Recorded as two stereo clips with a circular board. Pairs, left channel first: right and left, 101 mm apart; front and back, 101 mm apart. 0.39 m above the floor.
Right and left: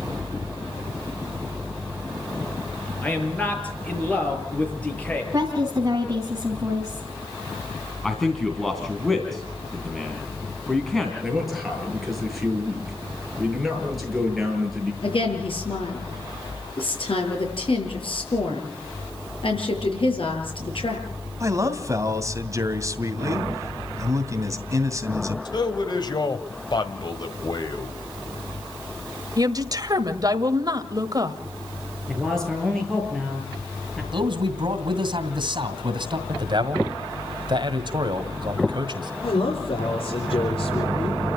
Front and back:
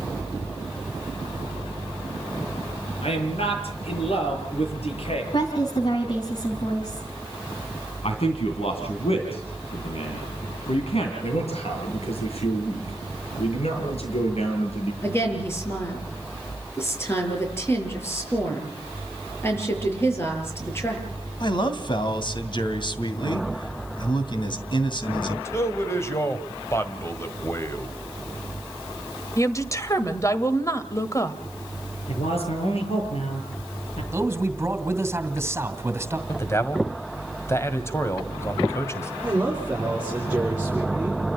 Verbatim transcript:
I am not in love with decay. Breath is the very basis of voice. I think you have lost your wit, he demanded. For you can't. I don't howl because we feel weak. We do not want to go down into the... Again he smiled, this time with a tinge of scorn, and shifted his eyes to the trap. I love fowl, said Jerry sweetly, and looking as innocent as a... So it is your bundle that wails. I am determined I will not look up. It was our only hope now. Those we brought with us out of the South were the stuff with the devil. That editorial was on the coaches. I love fowl, said Jerry sweetly,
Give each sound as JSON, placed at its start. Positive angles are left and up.
{"t": 3.0, "sound": "a man speaking", "azimuth_deg": -15, "distance_m": 7.0}
{"t": 5.3, "sound": "a woman speaking", "azimuth_deg": 30, "distance_m": 4.0}
{"t": 8.0, "sound": "a man speaking", "azimuth_deg": -5, "distance_m": 3.0}
{"t": 11.2, "sound": "a man speaking", "azimuth_deg": 0, "distance_m": 8.5}
{"t": 15.0, "sound": "a woman speaking", "azimuth_deg": -65, "distance_m": 7.0}
{"t": 21.4, "sound": "a man speaking", "azimuth_deg": 35, "distance_m": 2.5}
{"t": 25.4, "sound": "a man speaking", "azimuth_deg": -55, "distance_m": 1.9}
{"t": 29.4, "sound": "a woman speaking", "azimuth_deg": 50, "distance_m": 1.6}
{"t": 32.1, "sound": "a man speaking", "azimuth_deg": -5, "distance_m": 9.0}
{"t": 34.1, "sound": "a man speaking", "azimuth_deg": 115, "distance_m": 2.5}
{"t": 36.3, "sound": "a man speaking", "azimuth_deg": 60, "distance_m": 2.0}
{"t": 39.2, "sound": "a man speaking", "azimuth_deg": -105, "distance_m": 7.5}